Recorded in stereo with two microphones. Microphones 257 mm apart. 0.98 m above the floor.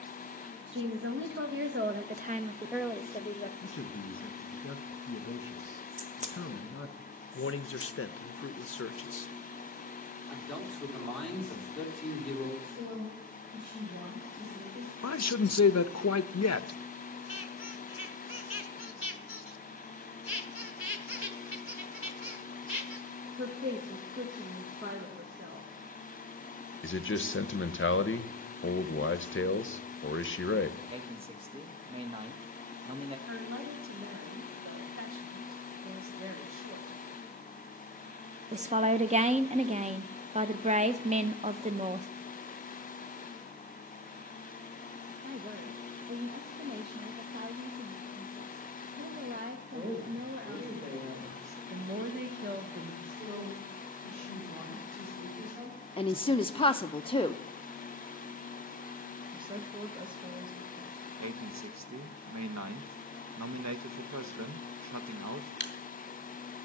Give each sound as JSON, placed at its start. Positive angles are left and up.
{"t": 0.7, "sound": "a woman speaking", "side_deg": -45, "distance_m": 1.8}
{"t": 3.6, "sound": "a man speaking", "side_deg": 50, "distance_m": 1.3}
{"t": 5.9, "sound": "a crack", "side_deg": -25, "distance_m": 1.9}
{"t": 7.3, "sound": "a man speaking", "side_deg": 55, "distance_m": 0.5}
{"t": 10.3, "sound": "a man speaking", "side_deg": 0, "distance_m": 3.5}
{"t": 12.6, "sound": "a woman speaking", "side_deg": -45, "distance_m": 4.5}
{"t": 15.0, "sound": "a man speaking", "side_deg": 70, "distance_m": 0.6}
{"t": 17.3, "sound": "a squeak", "side_deg": 50, "distance_m": 1.5}
{"t": 23.4, "sound": "a woman speaking", "side_deg": -40, "distance_m": 1.6}
{"t": 26.8, "sound": "a man speaking", "side_deg": 45, "distance_m": 0.7}
{"t": 30.9, "sound": "a man speaking", "side_deg": -20, "distance_m": 1.3}
{"t": 33.3, "sound": "a woman speaking", "side_deg": -55, "distance_m": 2.5}
{"t": 38.5, "sound": "a woman speaking", "side_deg": -25, "distance_m": 0.7}
{"t": 45.2, "sound": "a woman speaking", "side_deg": -40, "distance_m": 0.9}
{"t": 49.7, "sound": "a woman speaking", "side_deg": -25, "distance_m": 4.0}
{"t": 51.7, "sound": "a woman speaking", "side_deg": -40, "distance_m": 1.2}
{"t": 53.0, "sound": "a woman speaking", "side_deg": 0, "distance_m": 7.5}
{"t": 56.0, "sound": "a woman speaking", "side_deg": 20, "distance_m": 0.6}
{"t": 59.3, "sound": "a woman speaking", "side_deg": -15, "distance_m": 1.4}
{"t": 61.2, "sound": "a man speaking", "side_deg": -80, "distance_m": 0.6}
{"t": 65.6, "sound": "a camera shutter", "side_deg": 40, "distance_m": 1.2}